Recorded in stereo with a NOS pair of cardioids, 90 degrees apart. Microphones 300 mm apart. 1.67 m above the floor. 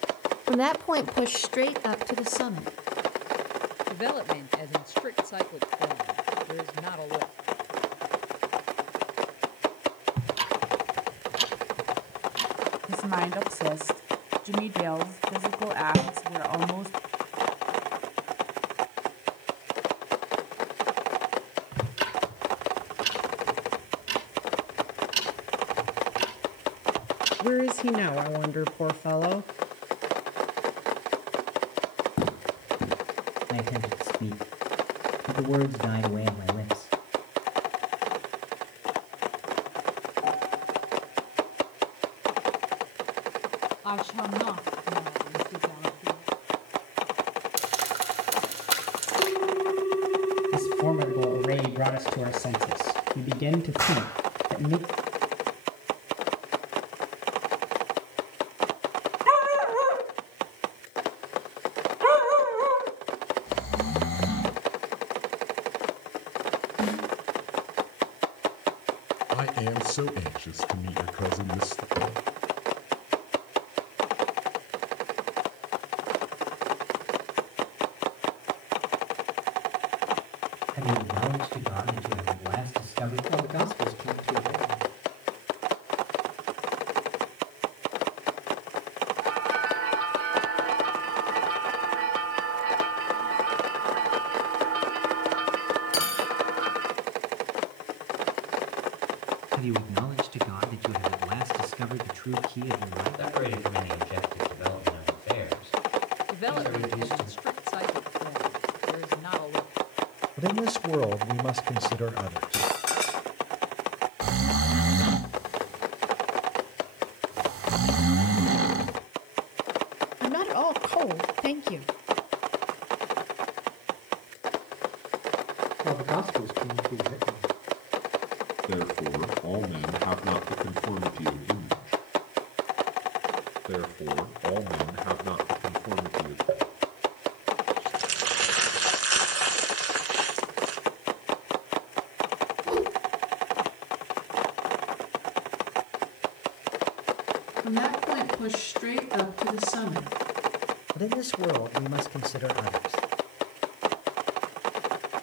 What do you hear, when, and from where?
0.5 s a woman speaking: 10° right, 0.7 m; by 2.7 s 70° left, 1.1 m
3.9 s a woman speaking: 30° left, 0.6 m
10.2 s ticking: 20° right, 1.7 m
12.9 s a woman speaking: 5° right, 1.3 m
15.9 s a snare drum: 20° right, 0.9 m
21.7 s ticking: 50° right, 4.5 m
27.4 s a woman speaking: 25° left, 0.6 m
32.2 s footsteps: 70° left, 5.5 m
33.5 s a man speaking: 40° left, 2 m
40.2 s a piano: 35° left, 8 m
43.8 s a woman speaking: 20° left, 2.5 m
47.6 s frying: 20° right, 5.5 m
49.2 s a ringtone: 35° left, 3 m
50.5 s a man speaking: 30° left, 1.6 m
53.8 s a gunshot: 10° left, 1.7 m
59.3 s a dog barking: 10° right, 5 m
63.5 s snoring: 45° left, 8.5 m
66.8 s a snare drum: 50° left, 4 m
69.3 s a man speaking: 55° left, 1.4 m
72.0 s a cupboard door: 10° right, 3.5 m
80.7 s a man speaking: 5° right, 9 m
83.3 s a man speaking: 40° left, 5 m
89.2 s a bell: 50° right, 2.5 m
95.9 s cutlery clinking: 45° left, 5.5 m
99.5 s a man speaking: 70° right, 2 m
103.2 s a man speaking: 65° left, 7.5 m
106.3 s a woman speaking: 70° left, 1.0 m
110.4 s a man speaking: straight ahead, 1.0 m
112.5 s dishes clattering: 50° left, 7 m
114.2 s snoring: 50° right, 0.8 m
120.2 s a woman speaking: 25° left, 0.8 m
125.8 s a man speaking: 5° left, 4 m
128.7 s a man speaking: 25° left, 2.5 m
133.7 s a man speaking: 45° right, 1.4 m
136.5 s crumpling: 55° right, 1.5 m
142.7 s a whoosh: 15° right, 5 m
147.6 s a woman speaking: 50° left, 4.5 m
150.9 s a man speaking: 55° left, 1.2 m